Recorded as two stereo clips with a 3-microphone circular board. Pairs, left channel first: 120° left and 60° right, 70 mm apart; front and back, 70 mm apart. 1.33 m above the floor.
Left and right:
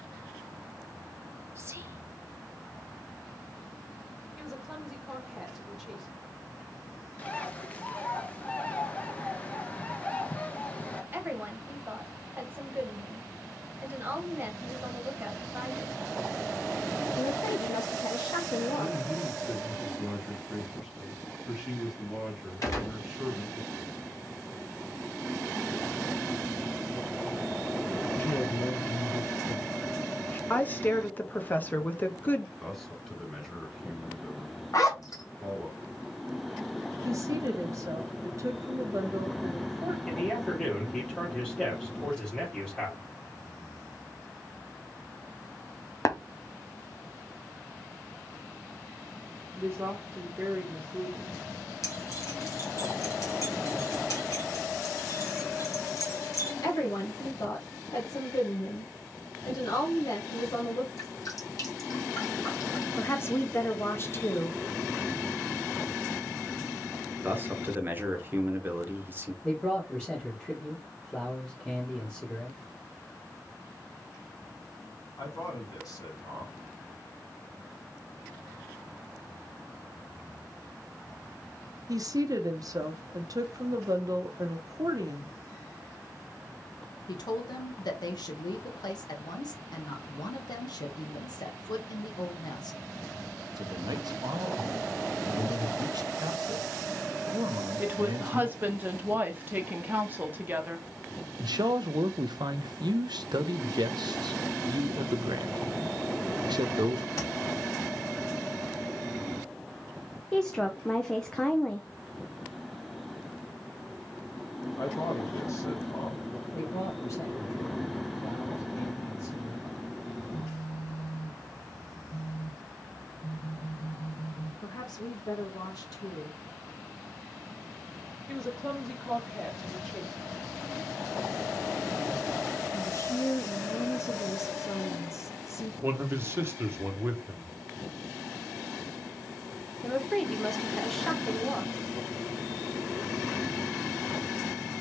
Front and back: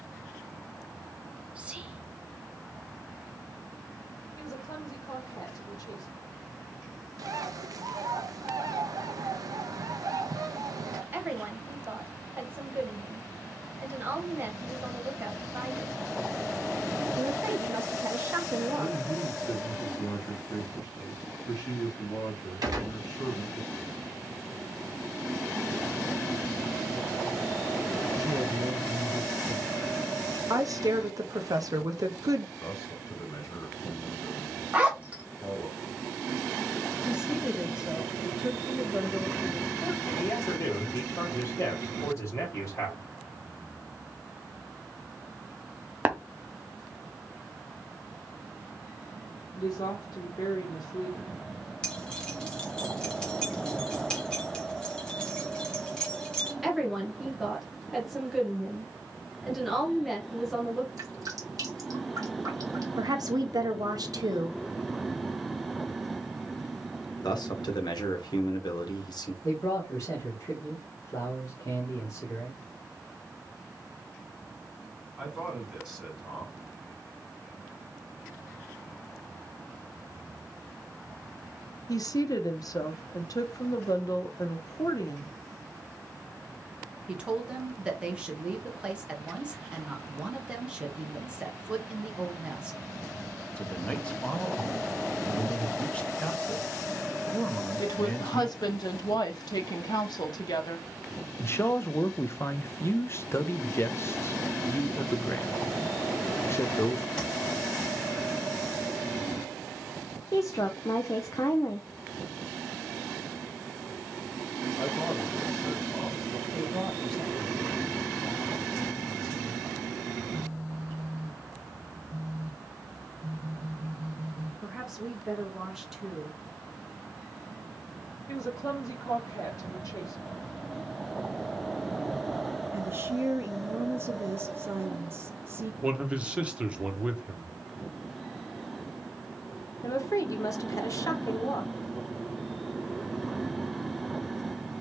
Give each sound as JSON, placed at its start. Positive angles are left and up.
{"t": 1.6, "sound": "whispering", "azimuth_deg": -110, "distance_m": 1.1}
{"t": 4.4, "sound": "a woman speaking", "azimuth_deg": 25, "distance_m": 1.7}
{"t": 7.2, "sound": "a bird", "azimuth_deg": -175, "distance_m": 0.6}
{"t": 11.1, "sound": "a woman speaking", "azimuth_deg": -120, "distance_m": 1.1}
{"t": 17.2, "sound": "a woman speaking", "azimuth_deg": 125, "distance_m": 1.4}
{"t": 18.8, "sound": "a man speaking", "azimuth_deg": 25, "distance_m": 2.5}
{"t": 22.6, "sound": "a gunshot", "azimuth_deg": 160, "distance_m": 1.5}
{"t": 28.2, "sound": "a man speaking", "azimuth_deg": 180, "distance_m": 0.6}
{"t": 30.5, "sound": "a woman speaking", "azimuth_deg": 180, "distance_m": 0.7}
{"t": 32.6, "sound": "a man speaking", "azimuth_deg": 35, "distance_m": 3.0}
{"t": 34.7, "sound": "a zipper", "azimuth_deg": 115, "distance_m": 1.0}
{"t": 37.0, "sound": "a woman speaking", "azimuth_deg": -100, "distance_m": 1.1}
{"t": 40.1, "sound": "a man speaking", "azimuth_deg": 40, "distance_m": 2.0}
{"t": 46.0, "sound": "tapping", "azimuth_deg": 120, "distance_m": 0.6}
{"t": 49.5, "sound": "a woman speaking", "azimuth_deg": 5, "distance_m": 1.2}
{"t": 51.8, "sound": "keys jangling", "azimuth_deg": 80, "distance_m": 1.9}
{"t": 56.6, "sound": "a woman speaking", "azimuth_deg": 90, "distance_m": 1.4}
{"t": 61.0, "sound": "dripping", "azimuth_deg": 150, "distance_m": 1.7}
{"t": 63.0, "sound": "a woman speaking", "azimuth_deg": 170, "distance_m": 0.9}
{"t": 67.2, "sound": "a man speaking", "azimuth_deg": 0, "distance_m": 1.1}
{"t": 69.4, "sound": "a man speaking", "azimuth_deg": 35, "distance_m": 1.7}
{"t": 75.2, "sound": "a man speaking", "azimuth_deg": 100, "distance_m": 2.5}
{"t": 81.9, "sound": "a woman speaking", "azimuth_deg": -30, "distance_m": 0.8}
{"t": 87.1, "sound": "a woman speaking", "azimuth_deg": 105, "distance_m": 1.3}
{"t": 93.6, "sound": "a man speaking", "azimuth_deg": -75, "distance_m": 0.8}
{"t": 97.8, "sound": "a woman speaking", "azimuth_deg": 0, "distance_m": 1.0}
{"t": 101.4, "sound": "a man speaking", "azimuth_deg": -55, "distance_m": 0.5}
{"t": 107.2, "sound": "tapping", "azimuth_deg": 80, "distance_m": 3.0}
{"t": 110.3, "sound": "a woman speaking", "azimuth_deg": 40, "distance_m": 0.6}
{"t": 114.8, "sound": "a man speaking", "azimuth_deg": 80, "distance_m": 0.7}
{"t": 116.5, "sound": "a man speaking", "azimuth_deg": 80, "distance_m": 2.0}
{"t": 120.1, "sound": "a phone buzzing", "azimuth_deg": 50, "distance_m": 2.5}
{"t": 124.6, "sound": "a woman speaking", "azimuth_deg": 100, "distance_m": 1.5}
{"t": 128.3, "sound": "a woman speaking", "azimuth_deg": 35, "distance_m": 1.6}
{"t": 132.7, "sound": "a woman speaking", "azimuth_deg": 140, "distance_m": 0.6}
{"t": 135.8, "sound": "a man speaking", "azimuth_deg": -110, "distance_m": 0.9}
{"t": 139.8, "sound": "a woman speaking", "azimuth_deg": 30, "distance_m": 0.8}